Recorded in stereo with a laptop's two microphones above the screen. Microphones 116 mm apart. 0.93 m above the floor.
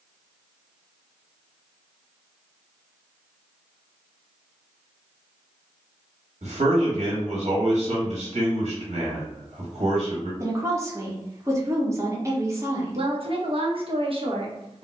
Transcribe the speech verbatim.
Ferligan was always some distinguished man. Of course, it re- In a crossway with rooms on every side. Well, to make a long story short,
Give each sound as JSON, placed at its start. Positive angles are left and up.
{"t": 6.4, "sound": "a man speaking", "side_deg": -70, "distance_m": 1.3}
{"t": 10.4, "sound": "a woman speaking", "side_deg": -25, "distance_m": 1.0}
{"t": 12.9, "sound": "a woman speaking", "side_deg": -50, "distance_m": 0.7}